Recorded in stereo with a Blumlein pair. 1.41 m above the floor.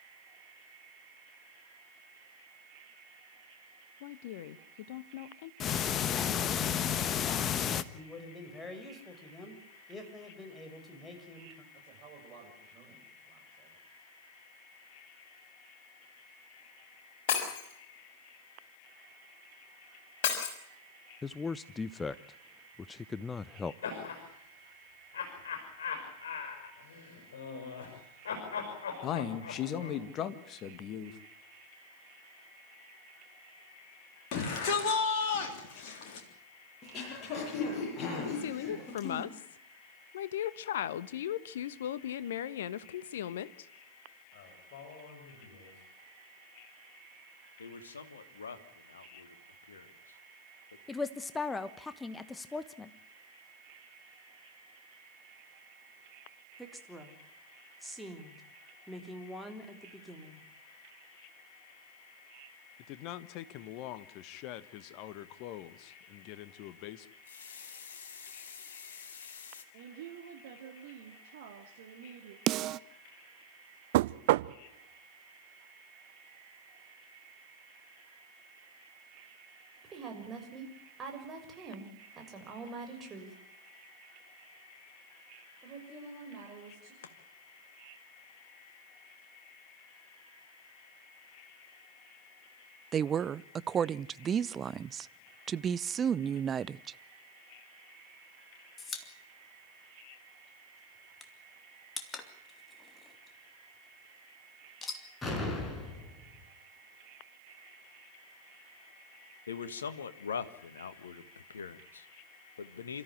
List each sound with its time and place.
4.0 s a woman speaking: 50° left, 1.3 m
5.6 s ticking: 30° left, 1.2 m
7.9 s a man speaking: 10° left, 5.5 m
11.7 s a man speaking: 35° right, 8 m
17.3 s breaking glass: 50° left, 6 m
21.2 s a man speaking: 15° left, 0.6 m
23.8 s laughter: 60° left, 5.5 m
29.0 s a man speaking: 30° left, 2 m
34.3 s a shout: 40° left, 3.5 m
36.8 s throat clearing: 30° left, 9.5 m
38.2 s a woman speaking: 60° left, 1.1 m
44.3 s a man speaking: 50° left, 6.5 m
47.6 s a man speaking: 70° left, 2.5 m
50.9 s a woman speaking: 10° left, 1.2 m
56.6 s a woman speaking: straight ahead, 4 m
62.8 s a man speaking: 40° left, 1.4 m
67.2 s a running tap: 60° left, 2.5 m
69.7 s a woman speaking: 55° right, 2.5 m
72.5 s a snare drum: 35° right, 0.7 m
73.9 s knocking: 50° right, 0.6 m
79.8 s a woman speaking: 25° right, 6.5 m
85.6 s a woman speaking: 30° right, 7 m
87.0 s chopping: 60° left, 1.9 m
92.9 s a woman speaking: 25° right, 0.6 m
98.8 s a pop: 20° left, 2.5 m
105.2 s an explosion: 10° left, 5.5 m
109.5 s a man speaking: 70° left, 1.5 m